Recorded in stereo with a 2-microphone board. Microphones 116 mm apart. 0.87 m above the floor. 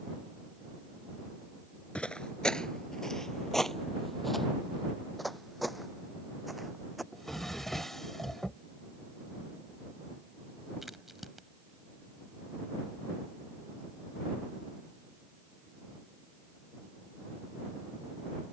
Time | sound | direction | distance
1.9 | footsteps | 10° left (ahead or behind) | ?
7.1 | a drawer | 5° left (ahead or behind) | ?
10.8 | a crack | centre (ahead or behind) | ?